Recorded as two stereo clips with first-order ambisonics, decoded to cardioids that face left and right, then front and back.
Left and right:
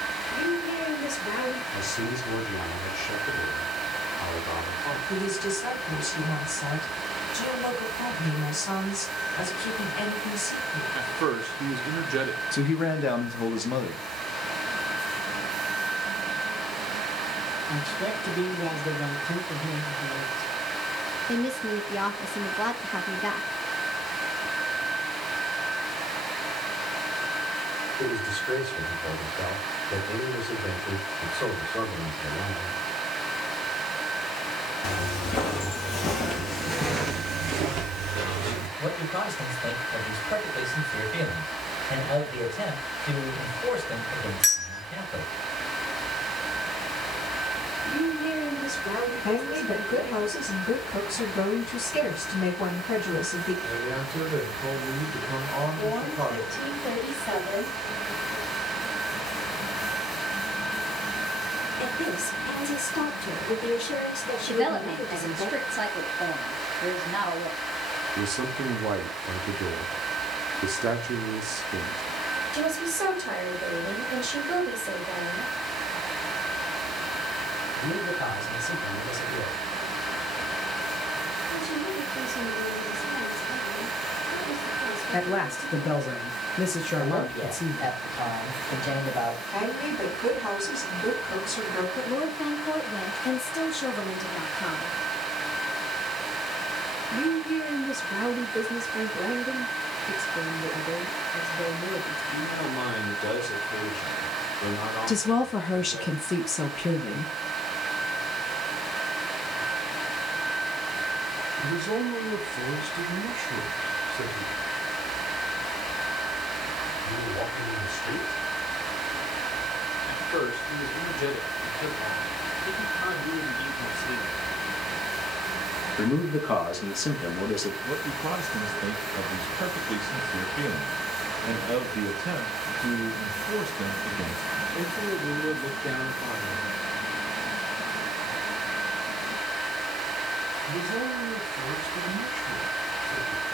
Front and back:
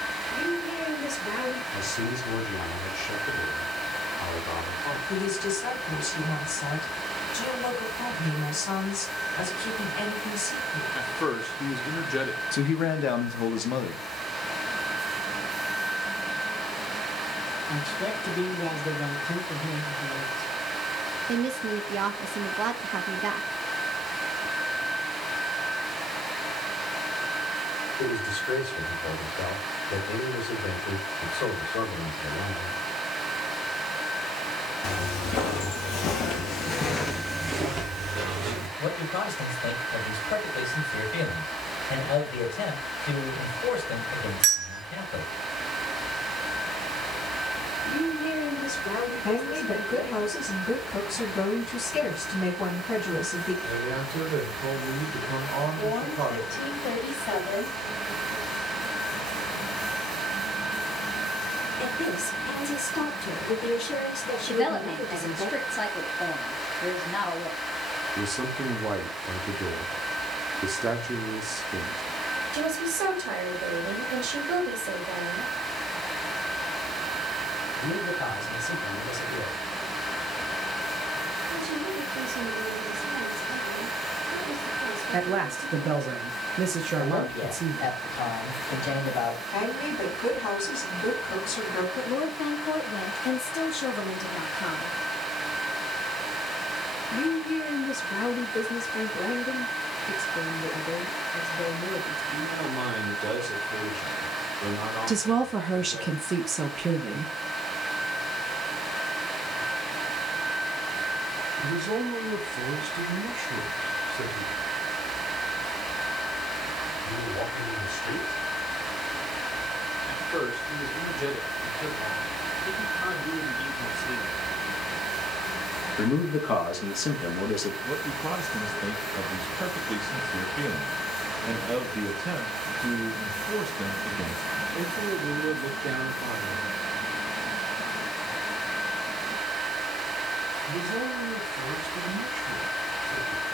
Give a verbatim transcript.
You hearing this, Rowdy? As soon as Lord Lionel had shut the door, our daughter called. To his disciples, he once said, "Do you look upon me, my sons, as keeping anything secret?" At first, he was energetic. So he ran down and told his mother. I expect to be rather than comprehend. They missed me at the office and were glad to have me back. It was disgraceful, he told himself, that any misadventure could so disorganize their lives. What do Protestants think of these perfectly sincere feelings, and of the attempt to enforce them against the Catholic? You hearing this, Rowdy? Only that good houses and good cooks are growing too scarce to make one credulous of the... They answered and told me to come on with the party. fifteen thirty-seven. At this, Pansy stopped her with the assurance that she development as in strict cyclic form. There is not a look. There was something white at the door. The statue was skint. She must be so tired of waiting, and she will be so bad. Leave the cause and see them disappear. At last, the bell rang. Missus Charlotte had seen at the time contained about angry but good houses and good cooks are broke. But Lord Fancourt went, and still Chauvelin did not come. You hearing this rowdy business, Frank Langdon? Exclaimed the other, as though more of it. I don't mind, it does occasionally. Tis well for her she can sleep so purely. It was only a forest of mushrooms, said he. You were walking in the street? At first, he was energetic and headlong. Taking time to really eat and sleep. Remove the cause and the symptom. What is it? What do Protestants think of these perfectly sincere feelings, and of the attempt to enforce them against them? They feel we would look down upon them. It was only a forest of mushrooms.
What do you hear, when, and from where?
0.3 s a woman speaking: 70° left, 1.5 m
1.7 s a man speaking: 30° left, 2 m
5.1 s a woman speaking: 25° left, 3.5 m
10.9 s a man speaking: 70° right, 0.7 m
12.5 s a man speaking: 35° left, 0.7 m
17.7 s a man speaking: 25° right, 1.1 m
21.3 s a woman speaking: 165° left, 0.6 m
28.0 s a man speaking: 20° left, 3 m
34.8 s footsteps: 35° left, 1.7 m; by 38.7 s 125° right, 1.4 m
38.8 s a man speaking: 20° left, 3.5 m
44.4 s a bell: 170° left, 1.6 m
47.9 s a woman speaking: 20° left, 2.5 m
49.2 s a woman speaking: 55° left, 1.9 m
53.6 s a man speaking: 175° right, 2 m
55.8 s a woman speaking: 10° left, 3 m
61.8 s a woman speaking: 50° left, 2 m
64.5 s a woman speaking: 50° right, 0.9 m
68.2 s a man speaking: 115° right, 0.8 m
72.5 s a woman speaking: 150° right, 1.8 m
77.8 s a man speaking: 50° left, 2.0 m
81.5 s a woman speaking: 170° left, 2 m
85.1 s a man speaking: 150° left, 0.6 m
87.0 s a man speaking: 10° left, 3 m
89.5 s a woman speaking: 10° left, 3 m
92.0 s a woman speaking: 35° left, 1.3 m
97.1 s a woman speaking: 5° left, 0.8 m
102.3 s a man speaking: 135° left, 1.4 m
105.1 s a woman speaking: 140° left, 0.7 m
111.6 s a man speaking: 145° right, 1.4 m
117.0 s a man speaking: 30° left, 3.5 m
120.1 s a man speaking: 75° left, 1.2 m
126.0 s a man speaking: 45° left, 1.0 m
127.8 s a man speaking: 120° right, 0.7 m
134.7 s a man speaking: straight behind, 1.3 m
140.7 s a man speaking: 140° right, 1.8 m